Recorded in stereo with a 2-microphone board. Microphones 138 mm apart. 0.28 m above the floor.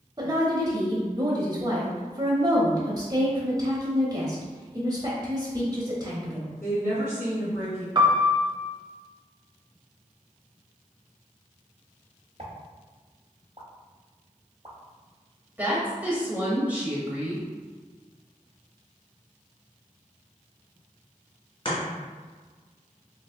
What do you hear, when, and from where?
0.2 s a woman speaking: 30° right (ahead or behind), 0.9 m
6.6 s a woman speaking: 15° right (ahead or behind), 1.8 m
8.0 s a piano: 30° right (ahead or behind), 0.5 m
12.4 s a pop: 45° right (ahead or behind), 0.7 m
15.6 s a woman speaking: 10° right (ahead or behind), 1.0 m
21.6 s chopping: 40° left (ahead or behind), 1.5 m